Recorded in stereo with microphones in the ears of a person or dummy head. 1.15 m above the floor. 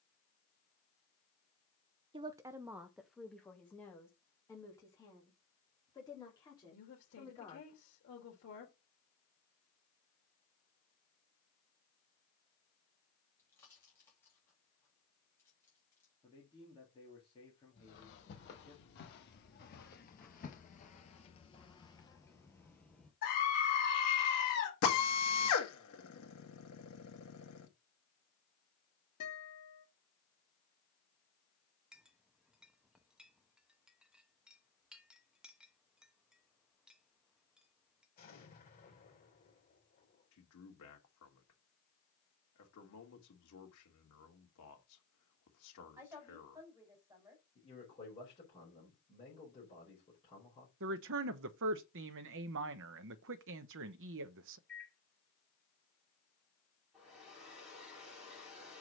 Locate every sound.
2.1 s a woman speaking: 25° right (ahead or behind), 0.7 m; by 7.7 s 20° left (ahead or behind), 4 m
6.7 s a woman speaking: 70° left (ahead or behind), 1.9 m
13.4 s a pop: 10° left (ahead or behind), 2.5 m
16.2 s a man speaking: 20° left (ahead or behind), 3 m
17.8 s footsteps: 55° left (ahead or behind), 2.5 m; by 23.1 s 5° left (ahead or behind), 1.8 m
23.2 s a scream: 50° left (ahead or behind), 3 m
24.8 s a drill: 80° left, 1.9 m
29.2 s a guitar: 75° left (ahead or behind), 2.5 m
31.9 s a clink: 5° right (ahead or behind), 0.8 m
38.2 s an explosion: 35° left (ahead or behind), 3 m
40.3 s a man speaking: 75° left (ahead or behind), 2.5 m
46.0 s a woman speaking: 10° right (ahead or behind), 5 m
47.5 s a man speaking: 25° left (ahead or behind), 4.5 m
50.8 s a woman speaking: 60° right (ahead or behind), 0.7 m
54.7 s a microwave: 10° left (ahead or behind), 1.7 m
56.9 s a hair dryer: centre (ahead or behind), 4.5 m